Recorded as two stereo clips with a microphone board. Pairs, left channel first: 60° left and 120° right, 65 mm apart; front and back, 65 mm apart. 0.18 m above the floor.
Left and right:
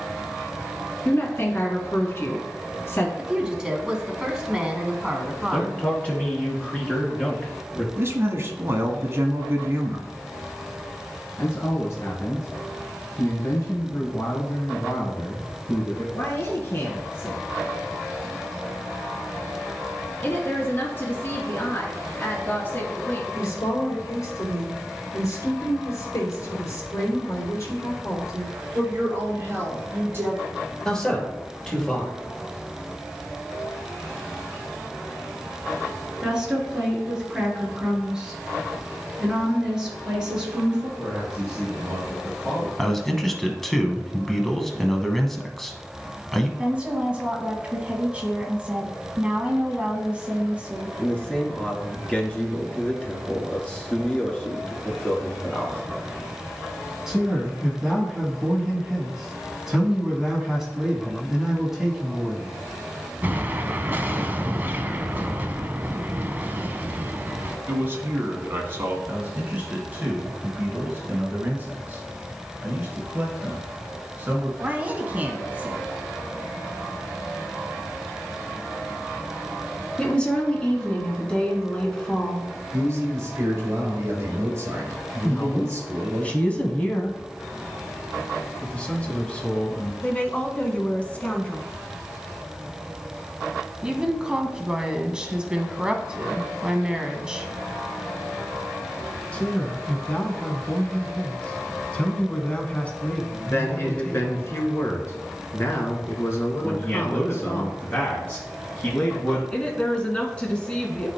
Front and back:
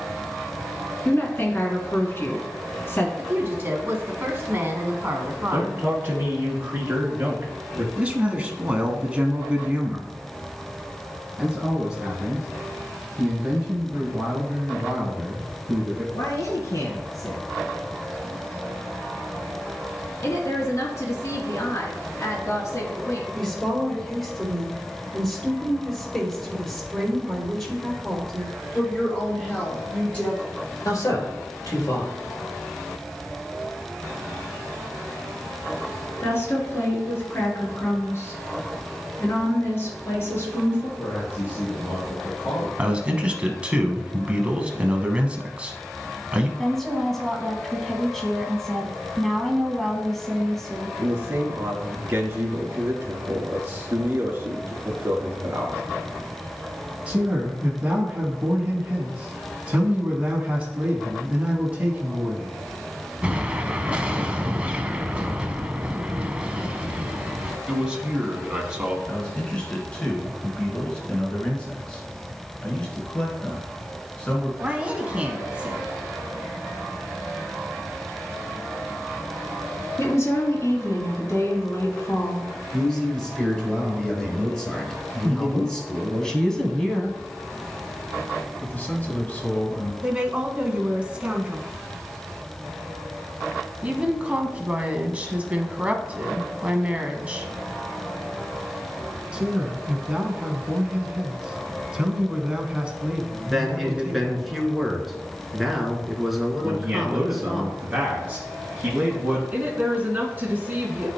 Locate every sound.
1.1 s a woman speaking: 35° left, 1.8 m
3.2 s a woman speaking: 170° left, 1.6 m
5.5 s a man speaking: 125° left, 2.0 m
8.0 s a man speaking: 120° right, 1.2 m
11.4 s a man speaking: 100° left, 2.5 m
16.1 s a man speaking: 10° left, 2 m
20.2 s a woman speaking: 15° left, 2.5 m
23.3 s a woman speaking: 85° left, 3.5 m
28.7 s a woman speaking: 70° right, 3.5 m
30.9 s a man speaking: 20° right, 3.5 m
36.2 s a woman speaking: 45° right, 3.5 m
41.0 s a man speaking: 45° right, 3.5 m
42.8 s a man speaking: 140° left, 1.1 m
46.6 s a woman speaking: 80° right, 1.6 m
51.0 s a man speaking: 130° left, 2 m
57.1 s a man speaking: 165° left, 1.6 m
63.2 s an explosion: 130° right, 0.6 m
67.7 s a man speaking: 115° right, 1.4 m
69.1 s a man speaking: 70° right, 1.9 m
74.6 s a man speaking: 140° right, 1.3 m
80.0 s a woman speaking: 10° right, 2 m
82.7 s a man speaking: 75° right, 3.5 m
85.2 s a woman speaking: 60° left, 1.2 m
88.6 s a man speaking: 10° left, 1.8 m
90.0 s a woman speaking: 115° left, 1.3 m
93.8 s a woman speaking: 170° right, 1.0 m
99.3 s a man speaking: 115° left, 1.2 m
103.5 s a man speaking: 95° left, 2.5 m
106.6 s a man speaking: 115° left, 2.5 m
109.5 s a woman speaking: 125° left, 1.9 m